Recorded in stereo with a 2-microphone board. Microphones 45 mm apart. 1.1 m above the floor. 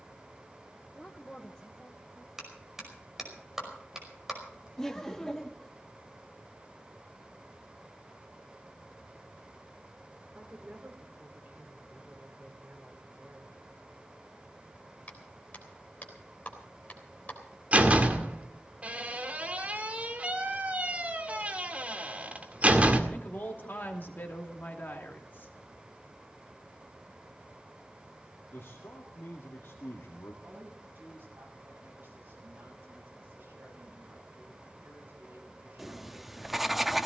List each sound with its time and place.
0.9 s a woman speaking: 15° left (ahead or behind), 1.0 m
2.4 s a clap: 10° right (ahead or behind), 5 m
4.8 s laughter: 10° left (ahead or behind), 1.3 m
10.3 s a woman speaking: 40° right (ahead or behind), 3.5 m
15.1 s a clap: 35° left (ahead or behind), 3.5 m
17.7 s a door slam: 30° right (ahead or behind), 2 m
23.1 s a woman speaking: 50° left (ahead or behind), 2.5 m
28.5 s a man speaking: 65° left (ahead or behind), 1.8 m
30.4 s a woman speaking: 55° right (ahead or behind), 7.5 m
35.8 s writing: 5° right (ahead or behind), 0.5 m